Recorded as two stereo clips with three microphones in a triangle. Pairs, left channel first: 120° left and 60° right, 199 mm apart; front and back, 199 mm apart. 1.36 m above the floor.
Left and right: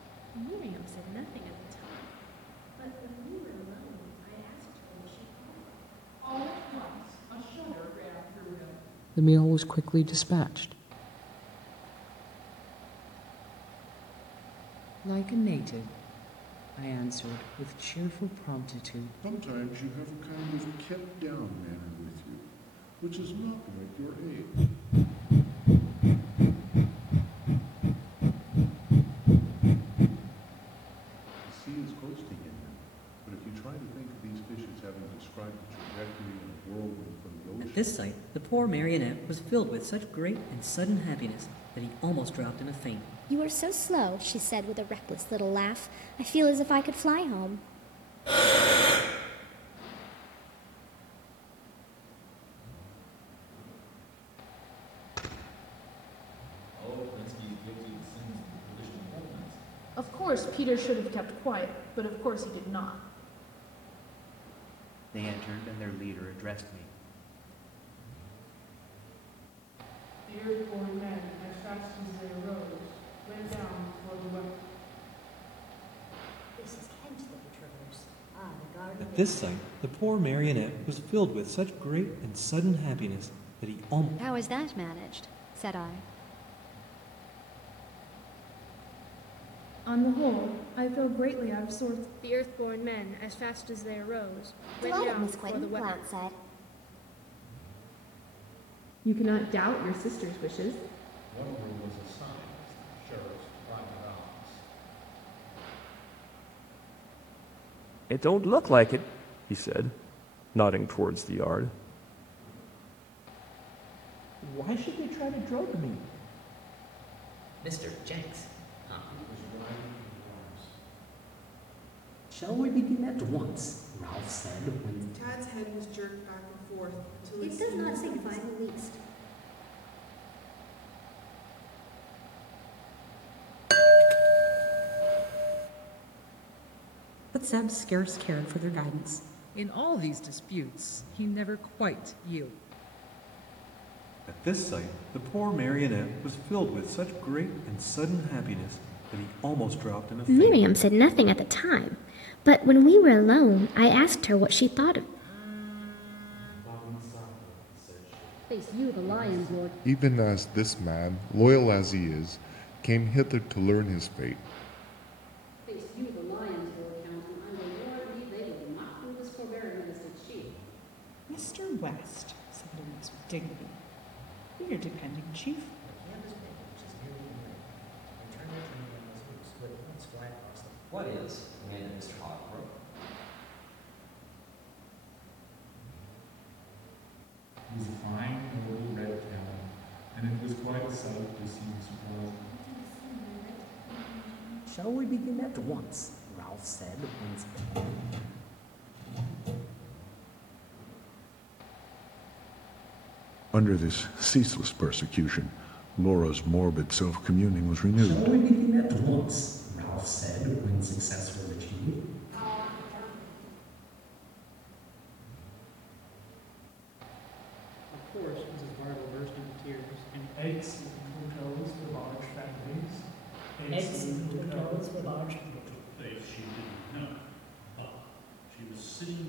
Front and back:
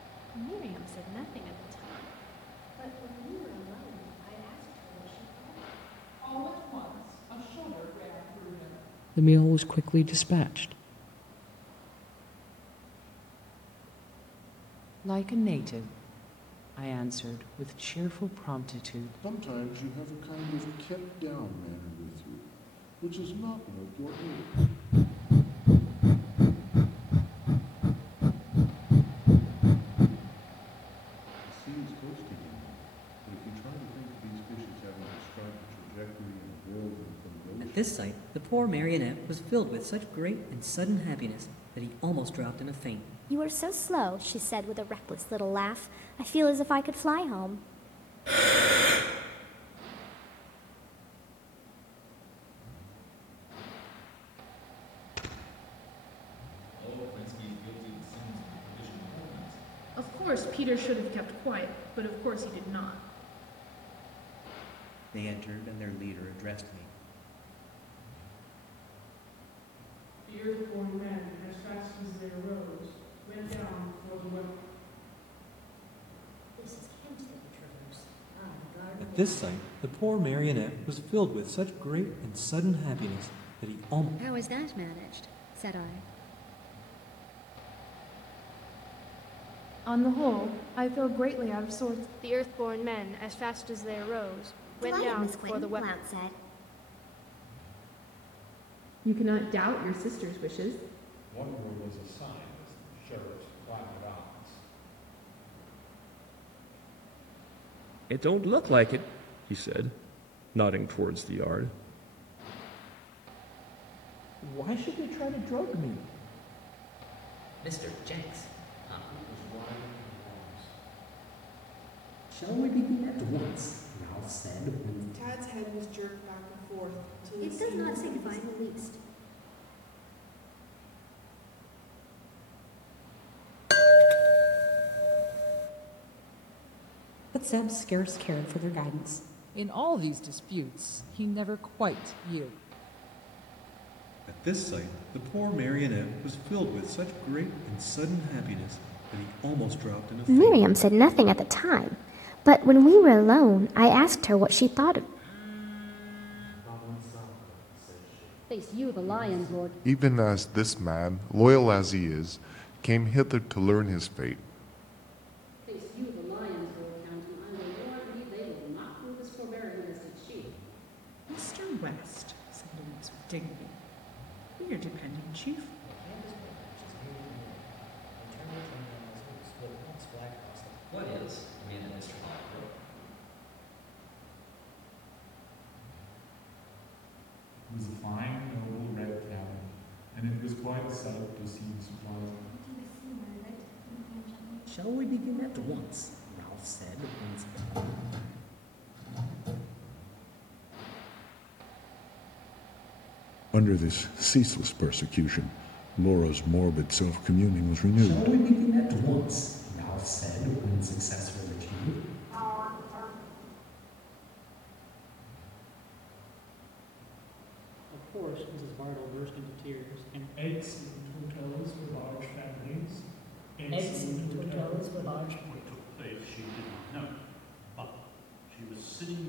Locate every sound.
0.3 s a woman speaking: 90° right, 1.7 m; by 5.8 s 85° right, 9 m
6.2 s a woman speaking: 55° right, 9.5 m
9.2 s a woman speaking: 50° left, 0.5 m
15.0 s a woman speaking: 85° left, 1.1 m
19.2 s a man speaking: 60° right, 2.5 m
24.5 s breathing: 70° left, 0.7 m
31.4 s a man speaking: 30° left, 2.5 m
37.6 s a man speaking: 145° left, 1.6 m
43.3 s a woman speaking: 100° right, 0.7 m
48.3 s breathing: 175° right, 3 m
55.2 s snoring: 50° left, 3 m
56.8 s a man speaking: 5° left, 8.5 m
60.0 s a woman speaking: 170° right, 3 m
65.1 s a man speaking: 35° left, 2.5 m
70.3 s a woman speaking: 20° left, 7 m
73.5 s tearing paper: 60° left, 3.5 m
76.6 s a woman speaking: 155° right, 6.5 m
79.0 s a man speaking: 120° right, 1.8 m
84.2 s a woman speaking: 145° right, 0.9 m
89.9 s a woman speaking: 90° left, 2.5 m
92.2 s a woman speaking: 95° left, 1.0 m
94.8 s a woman speaking: 10° left, 1.7 m
99.0 s a woman speaking: 150° left, 1.8 m
101.3 s a man speaking: 45° right, 8 m
108.1 s a man speaking: 165° right, 0.6 m
114.4 s a man speaking: 60° left, 1.9 m
117.6 s a man speaking: 30° right, 5.5 m
119.1 s a man speaking: 55° right, 7 m
122.3 s a man speaking: 30° left, 3.5 m
125.1 s a woman speaking: 130° left, 5 m
127.4 s a woman speaking: 30° right, 4.5 m
133.7 s a chime: 25° right, 0.9 m
137.3 s a woman speaking: 50° right, 1.6 m
139.6 s a woman speaking: 115° left, 0.7 m
144.3 s a man speaking: 160° right, 2.5 m
150.3 s a woman speaking: 105° left, 0.6 m
155.2 s a phone buzzing: 10° left, 3 m
156.7 s a man speaking: 65° left, 5.5 m
158.5 s a woman speaking: 95° right, 1.1 m
159.8 s a man speaking: 90° left, 0.6 m
165.7 s a woman speaking: 155° left, 4.5 m
171.3 s a woman speaking: 175° left, 2 m
175.8 s a man speaking: 45° right, 5.5 m
180.9 s a man speaking: 10° left, 9.5 m
187.7 s a man speaking: 40° right, 8 m
192.4 s a woman speaking: 85° left, 9.5 m
194.7 s a man speaking: 165° right, 2.5 m
197.5 s a drawer: 115° right, 2 m
203.5 s a man speaking: 35° left, 0.7 m
208.0 s a man speaking: 40° right, 8.5 m
212.3 s a sliding door: 105° right, 1.5 m
217.9 s a man speaking: 125° left, 3 m
220.4 s a woman speaking: 45° left, 9 m
223.7 s a woman speaking: 120° right, 5 m
225.5 s a man speaking: 100° left, 10 m